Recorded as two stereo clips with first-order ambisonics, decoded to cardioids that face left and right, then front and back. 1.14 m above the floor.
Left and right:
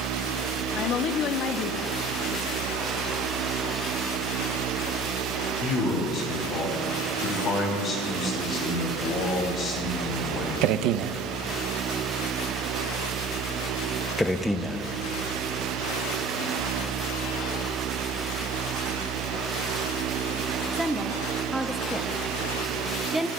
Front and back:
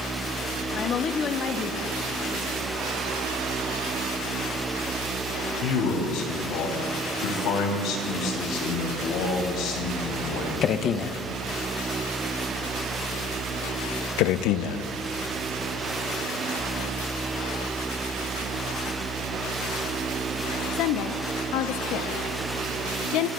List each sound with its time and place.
0.7 s a woman speaking: 55° left, 0.8 m
5.6 s a man speaking: 30° left, 3 m
10.6 s a man speaking: 60° right, 0.5 m
14.2 s a man speaking: 5° left, 0.5 m
20.7 s a woman speaking: 5° right, 0.6 m